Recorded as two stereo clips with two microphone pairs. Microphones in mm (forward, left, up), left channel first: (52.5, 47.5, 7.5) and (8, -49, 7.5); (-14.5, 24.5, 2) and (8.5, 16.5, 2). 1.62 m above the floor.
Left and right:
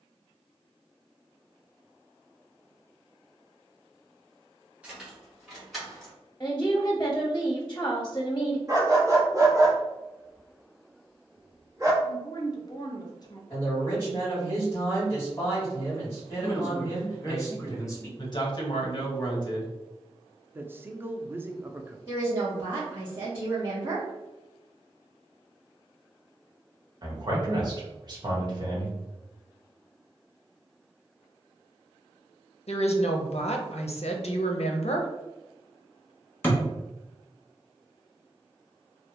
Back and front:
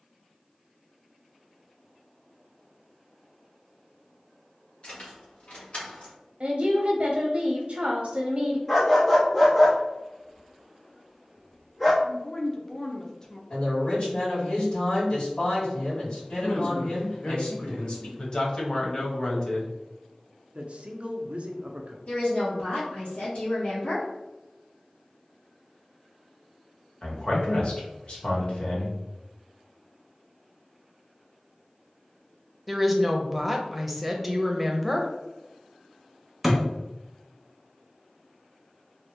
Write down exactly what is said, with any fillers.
And you had better leave Charleston immediately. I'm going to Bournemouth tomorrow. And the rich men of his time despised him and spit upon him. Very and secretive in speaking. But Doctor Martineau grunted. That single whizzing uppercut. There is no but, I said. Do you remember? I'm quite dressed, responded Fanny. There is no but, I said. Do you remember?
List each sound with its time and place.
4.8 s keys jangling: 165° left, 1.2 m; by 6.1 s 155° left, 2 m
6.4 s a woman speaking: 5° left, 0.7 m
8.7 s a dog barking: 130° right, 1.1 m
12.0 s a woman speaking: 100° left, 0.6 m
13.5 s a man speaking: 130° left, 1.8 m
16.4 s a man speaking: 125° left, 1.4 m
18.2 s a man speaking: 110° left, 1.1 m
20.6 s a man speaking: 45° right, 0.5 m
22.1 s a woman speaking: straight behind, 1.1 m
27.0 s a man speaking: 160° right, 1.2 m
32.7 s a woman speaking: 70° left, 0.6 m
36.4 s a thud: 55° left, 1.0 m